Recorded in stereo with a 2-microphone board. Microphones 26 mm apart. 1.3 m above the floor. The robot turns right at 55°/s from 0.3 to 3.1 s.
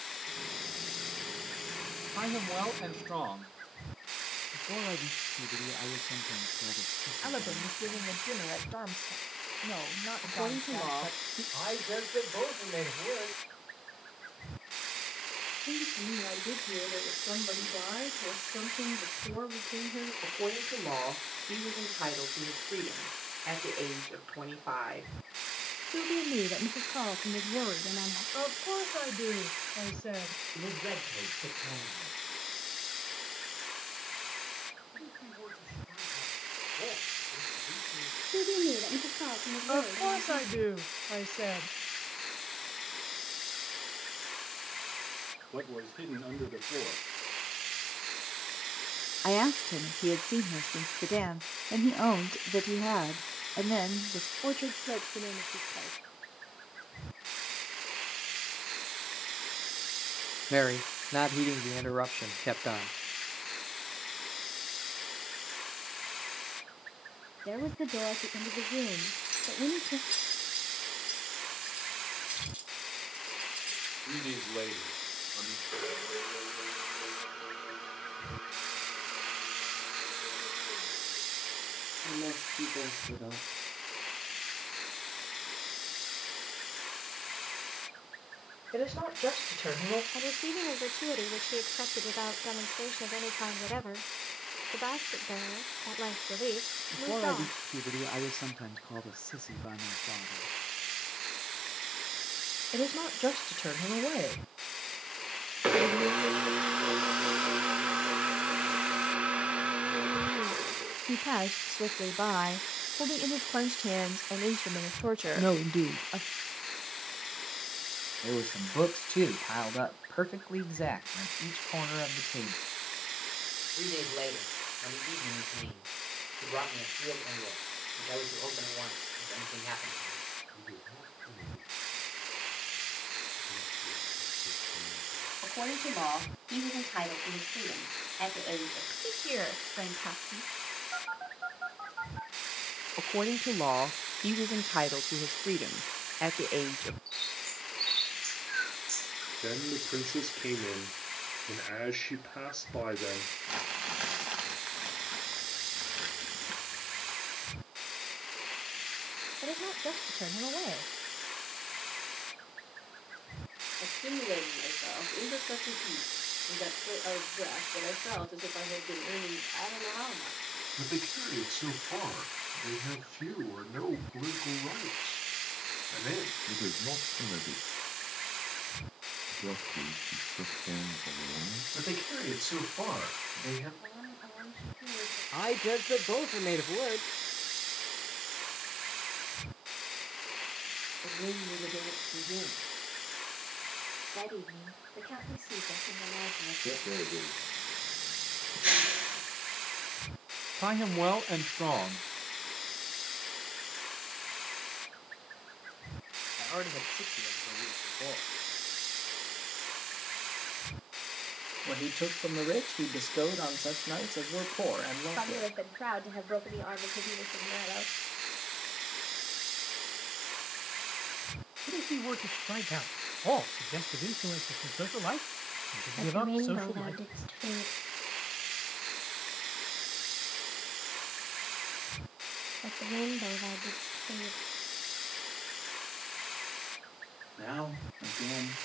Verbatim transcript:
Find him well and strong. Before I reach puberty, I was sometimes called a pussy. Alabin was giving a dinner at Darmstadt. No, not According Darmstadt, to Mom, but... I just said both were made of wood. Seems to me I did hear that if somebody died or something, the swore between him. According to law, he was entitled to his freedom at the age of twenty-five. Sylvia knew that Missus Carlton was worried and unhappy. Of course I do, I said. It was Redcoats that cornered him. What if he were to strike out? Oh, then police may... Sylvia knew that Missus Carlton was worried. Of course I do, I said. What was hidden under the floor? I asked him if he had seen her since the dance, and he owned that he had, and then was... Orchard Slope's the name of his place. Mary, not heeding the interruption, kept on. There was the door at the end of the room, but when he turned... Three days later, on the... I must be busted up. It is not just to turn him over. On receiving a gratuity which he accepted without demonstration of any kind whatever, the basket-bearer, at length released, Before moved I off. reached puberty, I was sometimes called a sissy by my father. It is not just to turn him away. He passed swiftly by, holding in his clenched hands an instrument of torture. No, indeed. A There were some books, too, piled up perfectly exact on each corner of the table. Three days later, on the evening he came, he brought me a sealed envelope, which I was to open at once if anything happened to him. It is not permitted. Not to accept financial. According to law, he was entitled to his freedom at the age of... See here, exclaimed Patsy. According to law, he was entitled to his freedom at the age of... Then the princess came in, and as she passed by them... It is not just to turn him away. I stimulated myself into such a heat and got so out of breath that I felt as if I had been earning I don't know how much. But they carry it so far. They have few or no political rights. I'm in. It is not permitted. Not to be shook hands all around. But they carry it so far. They have... On and on she hears the... I judge that both are made of wood. But when will the dance begin? That evening, the Count received us in the library. What can I do? Tie him well and strong. I already had six of them per week before. What he took from the rich, he bestowed on such knights as were poor and loved. Fun would have been proud to have broken the arm of her Venus of Milo. What if he were to strike out? All suggestive influences from social life. He should like give up social life. Didst fade. Like the rainbow thou didst fade. Now, again,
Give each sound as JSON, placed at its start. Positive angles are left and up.
{"t": 2.1, "sound": "a man speaking", "azimuth_deg": -95, "distance_m": 1.8}
{"t": 4.5, "sound": "a man speaking", "side_deg": -65, "distance_m": 1.0}
{"t": 7.2, "sound": "a woman speaking", "side_deg": 60, "distance_m": 0.8}
{"t": 10.2, "sound": "a woman speaking", "side_deg": -20, "distance_m": 1.5}
{"t": 11.5, "sound": "a man speaking", "side_deg": 5, "distance_m": 5.5}
{"t": 15.7, "sound": "a woman speaking", "side_deg": -25, "distance_m": 6.0}
{"t": 20.2, "sound": "a woman speaking", "side_deg": -60, "distance_m": 4.5}
{"t": 25.9, "sound": "a woman speaking", "side_deg": -45, "distance_m": 0.9}
{"t": 28.3, "sound": "a woman speaking", "side_deg": 35, "distance_m": 1.3}
{"t": 30.6, "sound": "a man speaking", "side_deg": -75, "distance_m": 4.5}
{"t": 34.9, "sound": "a man speaking", "side_deg": -40, "distance_m": 5.0}
{"t": 38.3, "sound": "a woman speaking", "side_deg": -25, "distance_m": 2.5}
{"t": 39.7, "sound": "a woman speaking", "side_deg": 35, "distance_m": 0.9}
{"t": 45.5, "sound": "a man speaking", "side_deg": -65, "distance_m": 2.5}
{"t": 49.2, "sound": "a woman speaking", "side_deg": 50, "distance_m": 0.6}
{"t": 54.4, "sound": "a woman speaking", "side_deg": 70, "distance_m": 0.5}
{"t": 60.5, "sound": "a man speaking", "side_deg": 35, "distance_m": 0.7}
{"t": 67.5, "sound": "a woman speaking", "side_deg": 35, "distance_m": 0.7}
{"t": 69.0, "sound": "keys jangling", "side_deg": -70, "distance_m": 2.0}
{"t": 74.1, "sound": "a man speaking", "side_deg": -20, "distance_m": 3.0}
{"t": 75.7, "sound": "a blender", "side_deg": -15, "distance_m": 7.5}
{"t": 82.0, "sound": "a woman speaking", "side_deg": 25, "distance_m": 3.5}
{"t": 88.7, "sound": "a woman speaking", "side_deg": -30, "distance_m": 6.5}
{"t": 90.1, "sound": "a woman speaking", "side_deg": 60, "distance_m": 0.8}
{"t": 96.9, "sound": "a man speaking", "side_deg": 45, "distance_m": 0.7}
{"t": 102.7, "sound": "a woman speaking", "side_deg": 0, "distance_m": 1.1}
{"t": 105.6, "sound": "a blender", "side_deg": -55, "distance_m": 0.6}
{"t": 111.1, "sound": "a woman speaking", "side_deg": -40, "distance_m": 0.8}
{"t": 115.3, "sound": "a woman speaking", "side_deg": -40, "distance_m": 0.6}
{"t": 118.2, "sound": "a man speaking", "side_deg": 65, "distance_m": 0.9}
{"t": 123.8, "sound": "a man speaking", "side_deg": -40, "distance_m": 6.0}
{"t": 130.5, "sound": "a man speaking", "side_deg": 20, "distance_m": 4.0}
{"t": 135.4, "sound": "a woman speaking", "side_deg": 20, "distance_m": 3.0}
{"t": 139.0, "sound": "a woman speaking", "side_deg": 30, "distance_m": 1.6}
{"t": 140.9, "sound": "a phone buzzing", "side_deg": -70, "distance_m": 3.5}
{"t": 143.0, "sound": "a woman speaking", "side_deg": -40, "distance_m": 0.5}
{"t": 147.1, "sound": "a bird", "side_deg": 30, "distance_m": 1.9}
{"t": 149.4, "sound": "a man speaking", "side_deg": 25, "distance_m": 3.0}
{"t": 153.5, "sound": "crumpling", "side_deg": -55, "distance_m": 1.9}
{"t": 159.4, "sound": "a woman speaking", "side_deg": -55, "distance_m": 1.1}
{"t": 163.8, "sound": "a woman speaking", "side_deg": -15, "distance_m": 4.0}
{"t": 170.8, "sound": "a man speaking", "side_deg": -30, "distance_m": 7.5}
{"t": 176.5, "sound": "a man speaking", "side_deg": -10, "distance_m": 1.4}
{"t": 181.7, "sound": "a man speaking", "side_deg": -20, "distance_m": 5.5}
{"t": 183.8, "sound": "a woman speaking", "side_deg": 0, "distance_m": 2.5}
{"t": 185.3, "sound": "a man speaking", "side_deg": 70, "distance_m": 0.6}
{"t": 191.0, "sound": "a woman speaking", "side_deg": -55, "distance_m": 2.0}
{"t": 194.1, "sound": "a woman speaking", "side_deg": -85, "distance_m": 3.5}
{"t": 196.7, "sound": "a rattle", "side_deg": -70, "distance_m": 3.5}
{"t": 200.6, "sound": "a man speaking", "side_deg": -75, "distance_m": 0.9}
{"t": 206.4, "sound": "a man speaking", "side_deg": -65, "distance_m": 1.7}
{"t": 211.7, "sound": "a man speaking", "side_deg": -5, "distance_m": 1.6}
{"t": 215.2, "sound": "a woman speaking", "side_deg": -80, "distance_m": 2.0}
{"t": 221.7, "sound": "a man speaking", "side_deg": 55, "distance_m": 0.8}
{"t": 226.0, "sound": "a woman speaking", "side_deg": -75, "distance_m": 3.0}
{"t": 232.6, "sound": "a woman speaking", "side_deg": -30, "distance_m": 1.3}
{"t": 237.4, "sound": "a man speaking", "side_deg": -20, "distance_m": 7.5}